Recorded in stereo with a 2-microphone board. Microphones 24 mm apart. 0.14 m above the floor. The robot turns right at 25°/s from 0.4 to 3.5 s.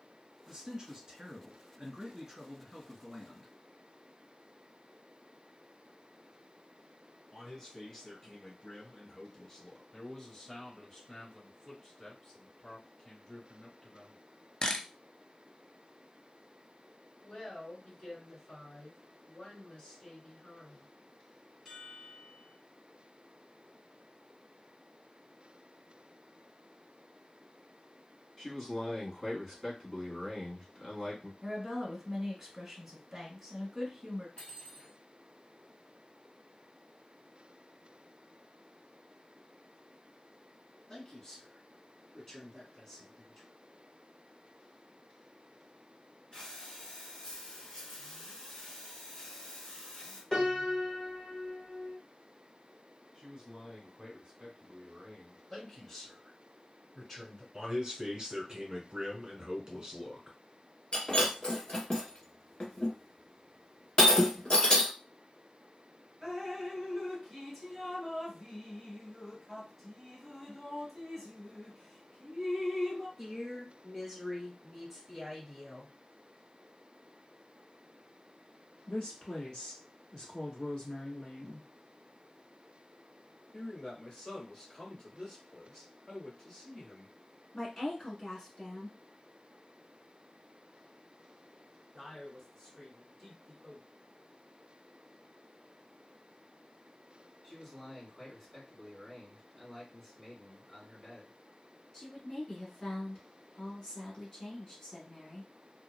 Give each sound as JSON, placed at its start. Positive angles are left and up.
{"t": 0.5, "sound": "a man speaking", "azimuth_deg": -65, "distance_m": 2.0}
{"t": 7.3, "sound": "a man speaking", "side_deg": 20, "distance_m": 1.7}
{"t": 9.9, "sound": "a man speaking", "side_deg": 15, "distance_m": 1.2}
{"t": 14.6, "sound": "a camera shutter", "side_deg": 35, "distance_m": 0.5}
{"t": 17.2, "sound": "a woman speaking", "side_deg": 45, "distance_m": 1.8}
{"t": 21.6, "sound": "a chime", "side_deg": 15, "distance_m": 1.6}
{"t": 28.4, "sound": "a man speaking", "side_deg": 20, "distance_m": 1.1}
{"t": 31.4, "sound": "a woman speaking", "side_deg": -5, "distance_m": 1.1}
{"t": 34.4, "sound": "cutlery clinking", "side_deg": 55, "distance_m": 1.6}
{"t": 40.9, "sound": "a man speaking", "side_deg": 20, "distance_m": 1.1}
{"t": 46.3, "sound": "breathing", "side_deg": 40, "distance_m": 1.9}
{"t": 50.3, "sound": "a piano", "side_deg": 25, "distance_m": 1.6}
{"t": 53.1, "sound": "a man speaking", "side_deg": -20, "distance_m": 1.1}
{"t": 55.5, "sound": "a man speaking", "side_deg": 20, "distance_m": 1.7}
{"t": 57.5, "sound": "a man speaking", "side_deg": -30, "distance_m": 1.3}
{"t": 60.9, "sound": "breaking glass", "side_deg": 40, "distance_m": 1.1}
{"t": 66.2, "sound": "dripping", "side_deg": 10, "distance_m": 1.7}
{"t": 73.2, "sound": "a woman speaking", "side_deg": 5, "distance_m": 1.2}
{"t": 78.9, "sound": "a woman speaking", "side_deg": 40, "distance_m": 1.4}
{"t": 83.5, "sound": "a man speaking", "side_deg": 30, "distance_m": 1.7}
{"t": 87.5, "sound": "a woman speaking", "side_deg": 30, "distance_m": 1.3}
{"t": 91.9, "sound": "a man speaking", "side_deg": 25, "distance_m": 2.0}
{"t": 97.4, "sound": "a man speaking", "side_deg": 20, "distance_m": 1.6}
{"t": 101.9, "sound": "a woman speaking", "side_deg": 25, "distance_m": 1.5}